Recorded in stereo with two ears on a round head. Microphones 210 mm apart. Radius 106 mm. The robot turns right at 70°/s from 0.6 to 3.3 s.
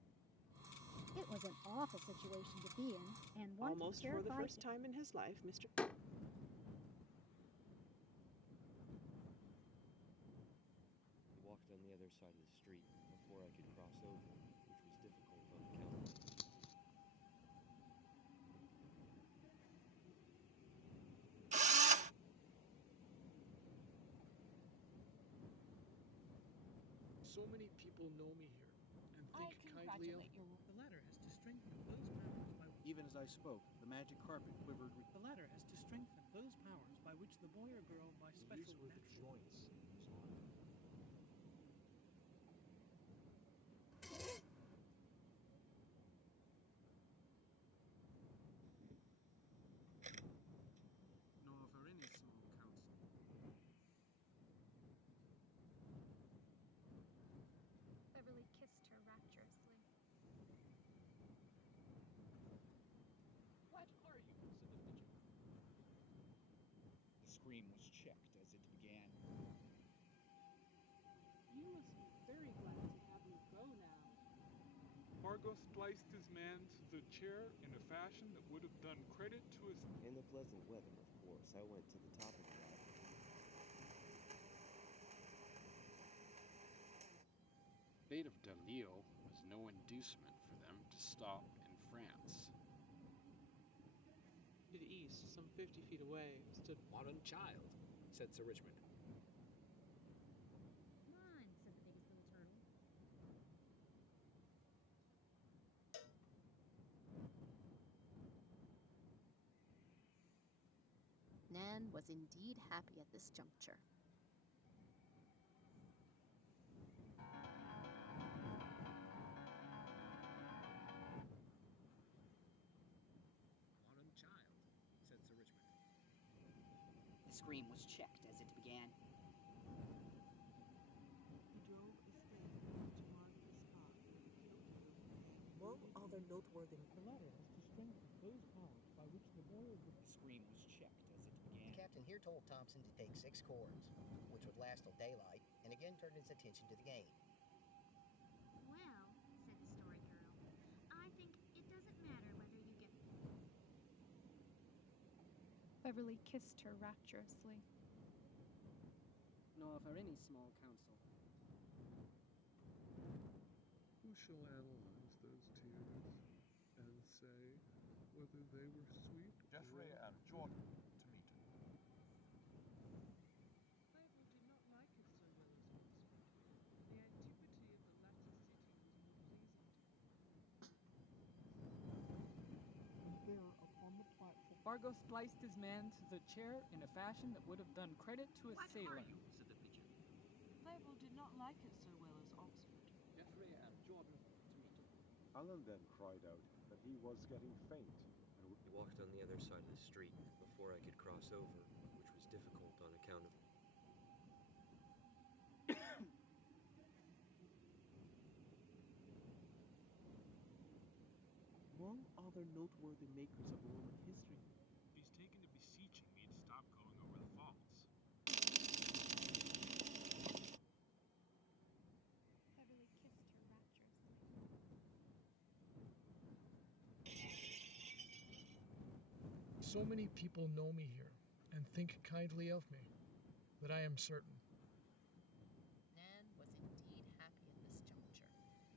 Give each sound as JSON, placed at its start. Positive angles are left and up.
{"t": 1.1, "sound": "a woman speaking", "side_deg": -5}
{"t": 3.6, "sound": "a woman speaking", "side_deg": -30}
{"t": 5.8, "sound": "a door slam", "side_deg": 5}
{"t": 11.4, "sound": "a man speaking", "side_deg": 0}
{"t": 16.1, "sound": "scissors", "side_deg": 25}
{"t": 21.5, "sound": "a drill", "side_deg": -30}
{"t": 27.2, "sound": "a man speaking", "side_deg": -50}
{"t": 29.3, "sound": "a woman speaking", "side_deg": -30}
{"t": 30.7, "sound": "a man speaking", "side_deg": 60}
{"t": 32.8, "sound": "a man speaking", "side_deg": 20}
{"t": 35.1, "sound": "a man speaking", "side_deg": -35}
{"t": 38.4, "sound": "a man speaking", "side_deg": -20}
{"t": 43.9, "sound": "a zipper", "side_deg": 0}
{"t": 48.6, "sound": "a camera shutter", "side_deg": -35}
{"t": 51.4, "sound": "a man speaking", "side_deg": 75}
{"t": 58.1, "sound": "a woman speaking", "side_deg": -50}
{"t": 63.7, "sound": "a man speaking", "side_deg": 25}
{"t": 67.2, "sound": "a man speaking", "side_deg": 30}
{"t": 71.5, "sound": "a woman speaking", "side_deg": -35}
{"t": 75.2, "sound": "a man speaking", "side_deg": 40}
{"t": 80.0, "sound": "a man speaking", "side_deg": 10}
{"t": 82.2, "sound": "a blender", "side_deg": -30}
{"t": 88.1, "sound": "a man speaking", "side_deg": -5}
{"t": 94.7, "sound": "a woman speaking", "side_deg": -30}
{"t": 96.9, "sound": "a man speaking", "side_deg": 35}
{"t": 101.1, "sound": "a woman speaking", "side_deg": 60}
{"t": 105.9, "sound": "a cowbell", "side_deg": 60}
{"t": 111.5, "sound": "a woman speaking", "side_deg": -15}
{"t": 117.2, "sound": "a piano", "side_deg": 75}
{"t": 123.8, "sound": "a man speaking", "side_deg": 60}
{"t": 127.3, "sound": "a man speaking", "side_deg": 25}
{"t": 131.5, "sound": "a woman speaking", "side_deg": -60}
{"t": 135.5, "sound": "a woman speaking", "side_deg": -15}
{"t": 137.0, "sound": "a man speaking", "side_deg": 25}
{"t": 140.0, "sound": "a man speaking", "side_deg": -35}
{"t": 141.7, "sound": "a man speaking", "side_deg": 35}
{"t": 148.6, "sound": "a woman speaking", "side_deg": 50}
{"t": 155.8, "sound": "a woman speaking", "side_deg": 30}
{"t": 159.6, "sound": "a man speaking", "side_deg": 20}
{"t": 164.0, "sound": "a woman speaking", "side_deg": 15}
{"t": 169.5, "sound": "a man speaking", "side_deg": 15}
{"t": 173.9, "sound": "a woman speaking", "side_deg": 85}
{"t": 180.6, "sound": "a snare drum", "side_deg": -65}
{"t": 183.0, "sound": "a woman speaking", "side_deg": 85}
{"t": 184.7, "sound": "a man speaking", "side_deg": 15}
{"t": 188.5, "sound": "a man speaking", "side_deg": -55}
{"t": 190.6, "sound": "a woman speaking", "side_deg": 0}
{"t": 193.2, "sound": "a man speaking", "side_deg": -45}
{"t": 195.3, "sound": "a man speaking", "side_deg": 15}
{"t": 198.7, "sound": "a man speaking", "side_deg": -50}
{"t": 205.7, "sound": "a cough", "side_deg": 10}
{"t": 211.7, "sound": "a woman speaking", "side_deg": -10}
{"t": 214.9, "sound": "a man speaking", "side_deg": 75}
{"t": 218.3, "sound": "frying", "side_deg": -30}
{"t": 222.6, "sound": "a woman speaking", "side_deg": 70}
{"t": 227.1, "sound": "breaking glass", "side_deg": -30}
{"t": 229.6, "sound": "a man speaking", "side_deg": -45}
{"t": 235.9, "sound": "a woman speaking", "side_deg": 45}